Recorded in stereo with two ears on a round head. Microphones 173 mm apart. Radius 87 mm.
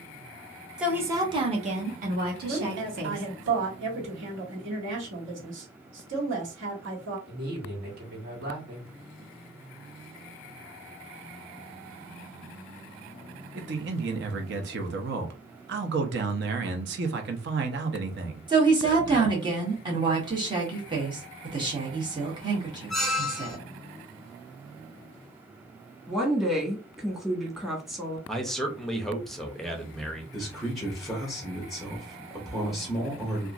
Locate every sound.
0.8 s a woman speaking: 5° right (ahead or behind), 0.8 m; by 3.5 s 70° right (ahead or behind), 1.7 m
2.5 s a woman speaking: 70° right (ahead or behind), 1.7 m
7.3 s a woman speaking: 55° right (ahead or behind), 1.8 m
13.6 s a man speaking: 60° right (ahead or behind), 0.7 m
18.5 s a woman speaking: 25° right (ahead or behind), 1.0 m
22.9 s a squeak: centre (ahead or behind), 0.6 m
26.1 s a woman speaking: centre (ahead or behind), 1.1 m
28.3 s a man speaking: centre (ahead or behind), 0.6 m
30.3 s a man speaking: centre (ahead or behind), 1.0 m